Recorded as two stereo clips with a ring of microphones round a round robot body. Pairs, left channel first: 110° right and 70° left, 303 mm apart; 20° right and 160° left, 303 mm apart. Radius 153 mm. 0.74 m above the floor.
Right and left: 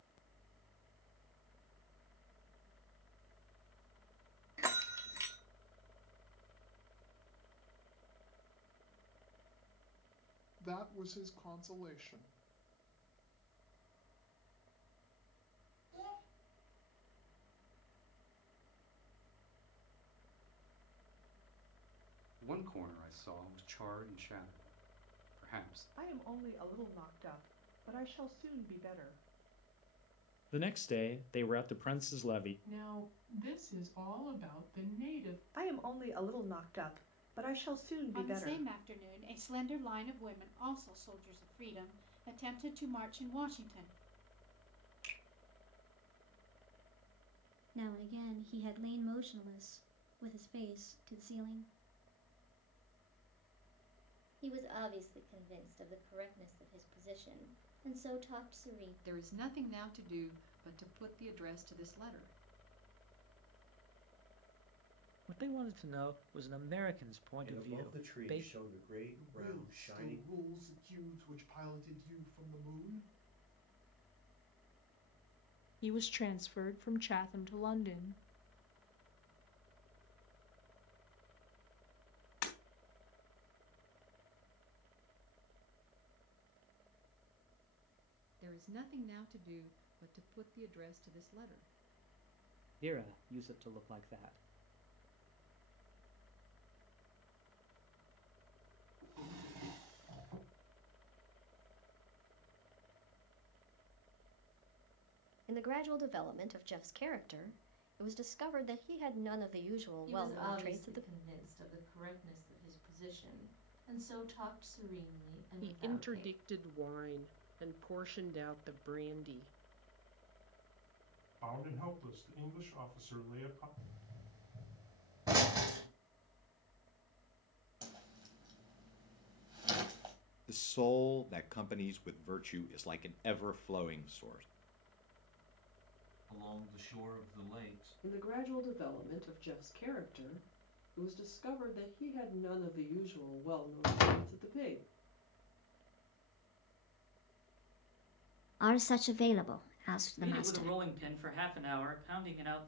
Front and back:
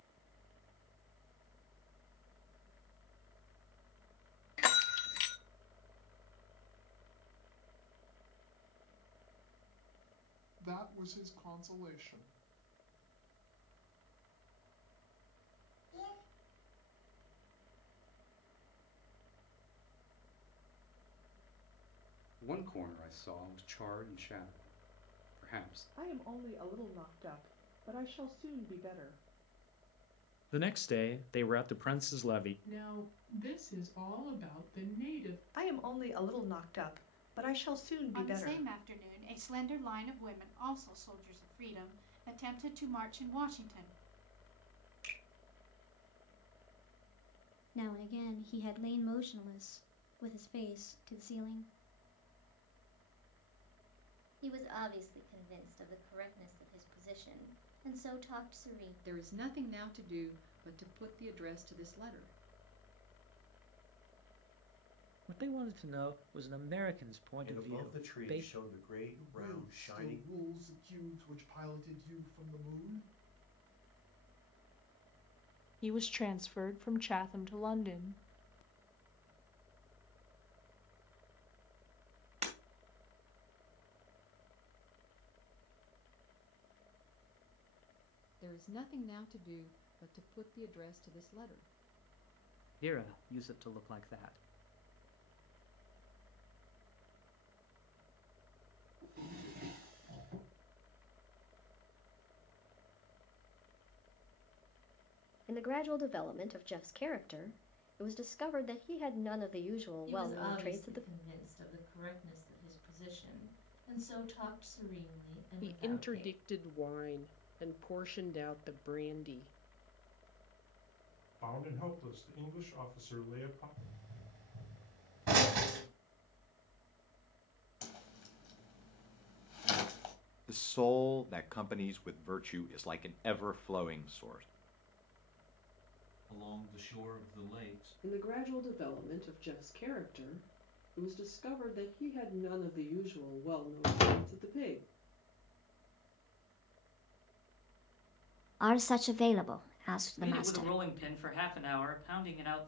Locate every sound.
4.6 s a bell: 15° right, 0.8 m
10.6 s a woman speaking: 160° left, 1.8 m
15.9 s a child speaking: 30° left, 3 m
22.4 s a man speaking: 35° left, 1.5 m
25.9 s a woman speaking: 80° left, 1.1 m
30.5 s a man speaking: 60° right, 0.6 m
32.6 s a woman speaking: 35° left, 5 m
35.5 s a woman speaking: 15° right, 1.8 m
38.1 s a woman speaking: 140° left, 1.4 m
45.0 s a finger snap: 100° left, 4.5 m
47.8 s a woman speaking: 20° left, 1.2 m
54.4 s a woman speaking: 135° left, 1.5 m
59.0 s a woman speaking: 105° left, 1.4 m
65.3 s a man speaking: 110° left, 0.6 m
67.5 s a man speaking: 5° left, 3 m
69.2 s a man speaking: 100° left, 4 m
75.8 s a woman speaking: 110° right, 0.7 m
82.4 s breaking glass: 130° right, 3 m
88.4 s a woman speaking: 45° left, 1.0 m
92.8 s a man speaking: 5° left, 0.7 m
99.0 s a drawer: 95° left, 2.5 m
105.5 s a woman speaking: 65° left, 0.9 m
110.1 s a woman speaking: 50° left, 5.5 m
115.6 s a woman speaking: 30° left, 0.6 m
121.4 s a man speaking: 40° left, 5 m
123.8 s a pop: 145° left, 2.5 m
127.8 s a whoosh: 10° right, 4 m
130.5 s a man speaking: 100° right, 0.6 m
136.3 s a man speaking: 45° left, 6 m
138.0 s a woman speaking: 80° right, 1.6 m
143.8 s a door slam: 95° right, 1.4 m
148.6 s a woman speaking: 110° right, 0.5 m
150.2 s a man speaking: 20° left, 2.5 m